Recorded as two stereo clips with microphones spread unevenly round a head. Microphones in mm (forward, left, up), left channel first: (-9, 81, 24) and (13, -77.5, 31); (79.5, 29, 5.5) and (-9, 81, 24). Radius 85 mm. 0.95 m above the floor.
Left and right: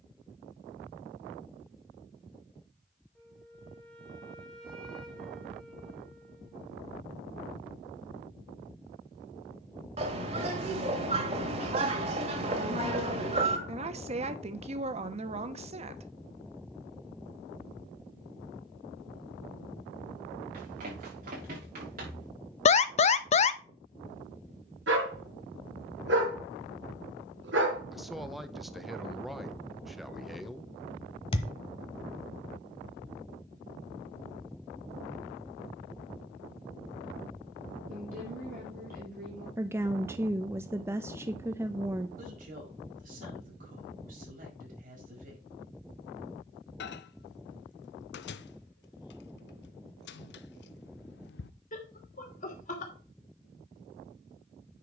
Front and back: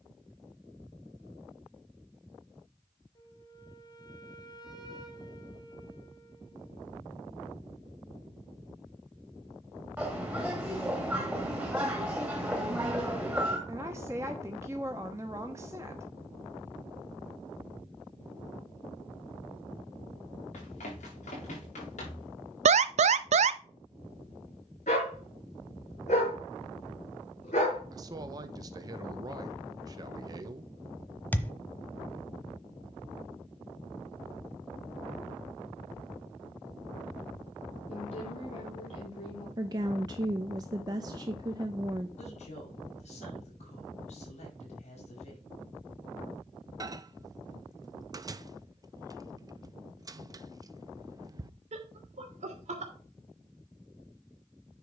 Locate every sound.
3.1 s a flute: 10° left, 2 m
10.0 s a bird: 135° right, 1.4 m
13.7 s a woman speaking: 135° right, 1.0 m
20.5 s running footsteps: 40° right, 5 m; by 22.3 s 45° right, 6 m
22.6 s an alarm: 145° left, 0.6 m
24.9 s a dog barking: 70° right, 5 m
27.9 s a man speaking: 175° right, 0.8 m
31.3 s a thud: 45° left, 1.1 m
37.9 s a woman speaking: 45° right, 2 m
39.6 s a woman speaking: 155° right, 0.5 m
42.2 s a woman speaking: 40° right, 5.5 m
46.8 s a microwave: 90° left, 0.7 m
51.7 s laughter: 140° left, 2.5 m